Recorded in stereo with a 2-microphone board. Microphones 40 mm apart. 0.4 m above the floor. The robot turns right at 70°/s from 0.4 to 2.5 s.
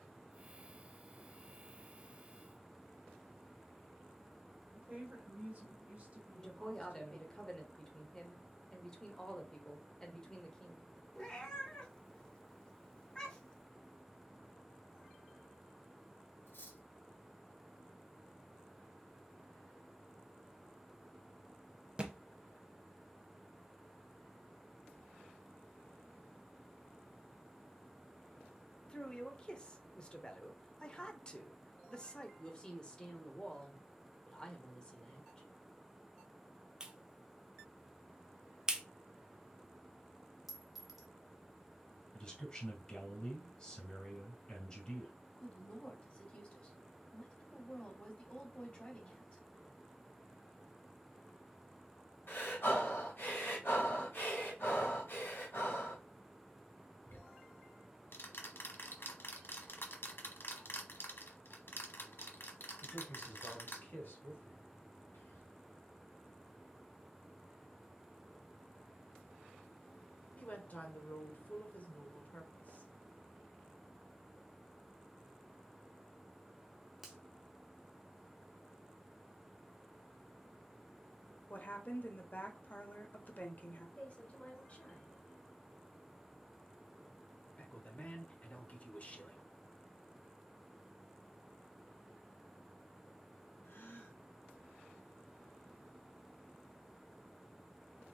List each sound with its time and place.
4.8 s a woman speaking: 30° right (ahead or behind), 1.5 m
6.3 s a woman speaking: 15° left (ahead or behind), 1.2 m
11.2 s a cat meowing: 20° left (ahead or behind), 1.4 m
16.5 s cutlery clinking: 60° left (ahead or behind), 1.5 m
22.0 s a thud: 25° right (ahead or behind), 0.9 m
28.9 s a man speaking: 20° left (ahead or behind), 0.8 m
32.4 s a woman speaking: 20° left (ahead or behind), 1.4 m
36.8 s a clap: 20° right (ahead or behind), 0.7 m
40.5 s a clink: 5° right (ahead or behind), 1.5 m
42.1 s a man speaking: 25° left (ahead or behind), 2.5 m
45.4 s a woman speaking: 30° left (ahead or behind), 2.5 m
52.3 s breathing: 55° left (ahead or behind), 2.5 m
57.1 s ticking: 65° left (ahead or behind), 1.1 m
62.8 s a man speaking: 55° left (ahead or behind), 2.0 m
65.1 s whispering: 60° left (ahead or behind), 2 m
70.4 s a woman speaking: 40° left (ahead or behind), 1.2 m
77.0 s a finger snap: 5° right (ahead or behind), 1.3 m
81.5 s a woman speaking: 45° left (ahead or behind), 1.0 m
84.0 s a woman speaking: 30° left (ahead or behind), 1.5 m
87.6 s a man speaking: 35° left (ahead or behind), 1.0 m
93.6 s a gasp: 65° left (ahead or behind), 1.5 m